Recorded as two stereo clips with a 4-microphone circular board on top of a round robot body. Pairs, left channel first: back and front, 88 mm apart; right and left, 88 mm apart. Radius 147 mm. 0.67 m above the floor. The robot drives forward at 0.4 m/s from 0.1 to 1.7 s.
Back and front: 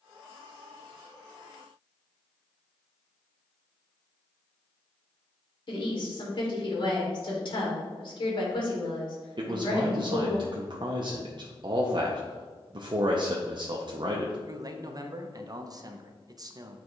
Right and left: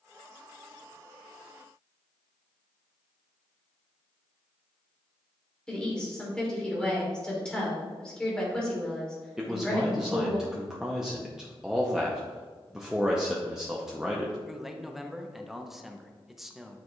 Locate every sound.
5.7 s a woman speaking: 170° right, 2.5 m
9.4 s a man speaking: 5° left, 0.8 m
14.5 s a man speaking: 5° left, 0.8 m